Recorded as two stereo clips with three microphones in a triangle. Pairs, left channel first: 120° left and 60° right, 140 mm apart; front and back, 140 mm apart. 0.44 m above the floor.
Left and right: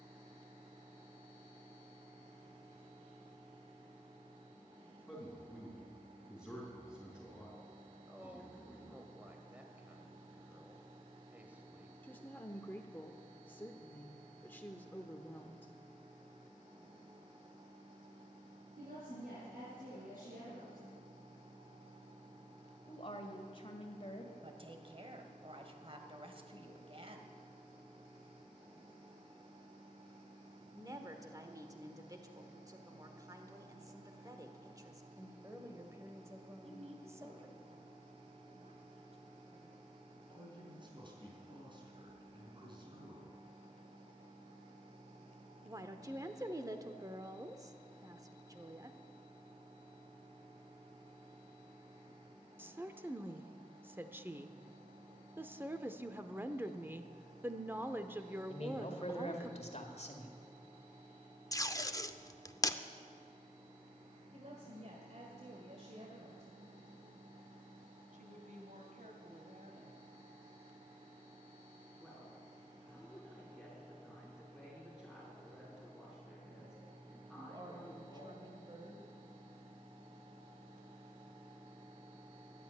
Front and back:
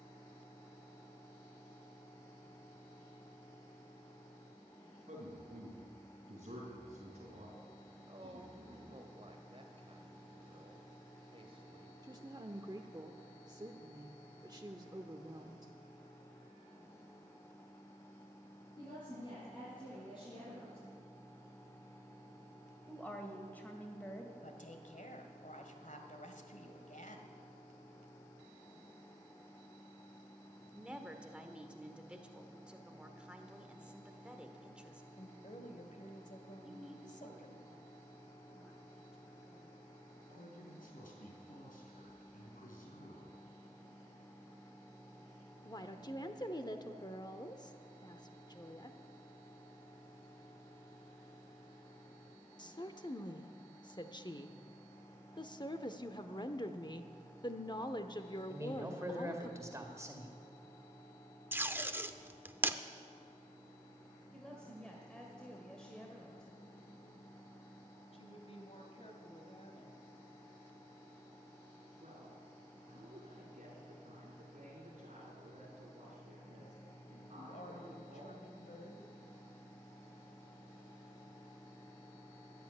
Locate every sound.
5.1 s a man speaking: 150° right, 4 m
8.1 s a woman speaking: 135° right, 2 m
12.0 s a woman speaking: straight behind, 0.8 m
18.8 s a woman speaking: 60° right, 6.5 m
22.9 s a woman speaking: 75° left, 2 m
24.4 s a woman speaking: 15° right, 1.8 m
30.7 s a woman speaking: 105° right, 1.4 m
35.2 s a woman speaking: 10° left, 1.7 m
36.6 s a woman speaking: 95° right, 3 m
40.3 s a man speaking: 5° right, 4.5 m
45.6 s a woman speaking: 20° right, 0.9 m
52.6 s a woman speaking: 5° left, 0.8 m
58.5 s a man speaking: 120° left, 2.0 m
61.5 s tape being pulled: 130° left, 0.6 m
64.3 s a woman speaking: 85° right, 1.8 m
68.1 s a woman speaking: 40° right, 2.5 m
72.0 s a man speaking: 145° right, 4.5 m
77.3 s a woman speaking: 5° right, 2.5 m